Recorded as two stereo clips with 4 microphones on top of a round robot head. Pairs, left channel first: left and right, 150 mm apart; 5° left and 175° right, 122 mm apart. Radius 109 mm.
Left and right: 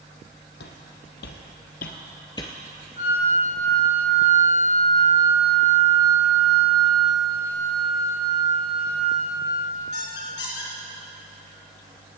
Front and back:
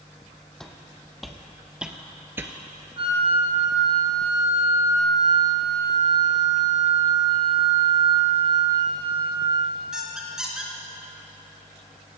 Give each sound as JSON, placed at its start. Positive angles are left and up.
{"t": 0.6, "sound": "footsteps", "azimuth_deg": 95, "distance_m": 1.8}
{"t": 3.0, "sound": "a flute", "azimuth_deg": 140, "distance_m": 3.0}
{"t": 9.9, "sound": "a squeak", "azimuth_deg": 100, "distance_m": 3.0}